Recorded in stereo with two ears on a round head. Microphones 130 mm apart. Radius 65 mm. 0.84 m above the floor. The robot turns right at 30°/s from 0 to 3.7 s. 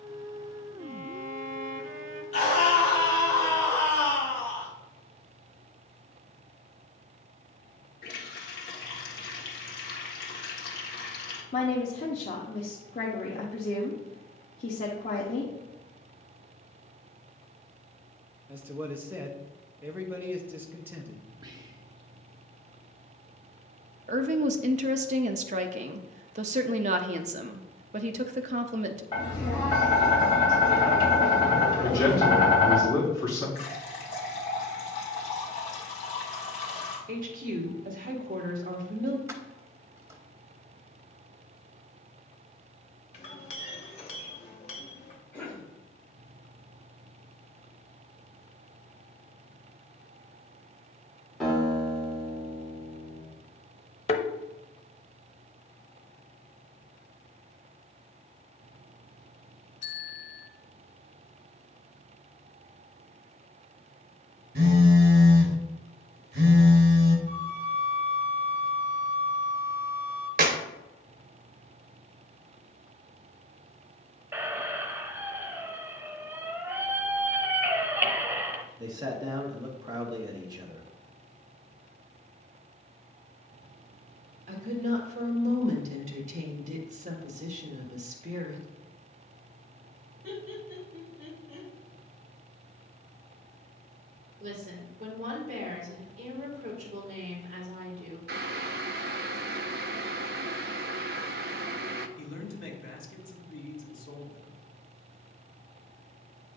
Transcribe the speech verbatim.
"My name is Henshaw, Miss Greggory, I presume?" he said quietly. As to what is said, everybody is discontented. Irving was interesting and striking, though certainly not handsome, but he took the compliment. A gentleman who has lived for some... H Q, as headquarters, are familiar... They sat down and looked proudly at each other. I could not for a moment entertain Dick's supposition of a spirit. Listen, when one bears an irreproachable name as I do... He learned to make baskets of beads and sold them.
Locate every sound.
0.8 s a violin: 120° right, 0.6 m; by 2.2 s 75° right, 0.6 m
2.3 s a scream: 120° left, 2.5 m; by 4.7 s 165° left, 2.5 m
8.0 s a running tap: 75° left (ahead or behind), 1.6 m
11.5 s a woman speaking: 55° left (ahead or behind), 1.0 m
18.5 s a man speaking: 15° right (ahead or behind), 1.0 m
21.4 s whispering: 25° right (ahead or behind), 0.9 m
24.1 s a woman speaking: 50° right (ahead or behind), 0.6 m
29.1 s tapping: 35° left (ahead or behind), 3 m
31.8 s a man speaking: 30° left (ahead or behind), 2.5 m
33.5 s a running tap: 50° left (ahead or behind), 2 m
37.1 s a woman speaking: 60° right (ahead or behind), 1.5 m
39.3 s keys jangling: 20° right (ahead or behind), 0.7 m
43.1 s a clink: 45° left (ahead or behind), 1.2 m
45.3 s a cough: 10° left (ahead or behind), 3.5 m
51.4 s a guitar: 5° left (ahead or behind), 3 m
54.1 s a thud: 45° left (ahead or behind), 0.8 m
59.8 s a bell: 50° left (ahead or behind), 1.9 m
64.5 s a phone buzzing: 75° right (ahead or behind), 1.1 m
67.3 s a flute: 65° right (ahead or behind), 1.0 m
70.4 s a clap: 65° right (ahead or behind), 1.2 m
74.3 s a squeak: 15° right (ahead or behind), 0.8 m
78.8 s a man speaking: 25° right (ahead or behind), 1.2 m
84.5 s a woman speaking: 50° right (ahead or behind), 1.5 m
90.2 s laughter: 15° right (ahead or behind), 3.5 m
94.4 s a woman speaking: 50° right (ahead or behind), 2 m
98.3 s boiling: 75° right (ahead or behind), 0.5 m
102.2 s a man speaking: 60° left (ahead or behind), 1.8 m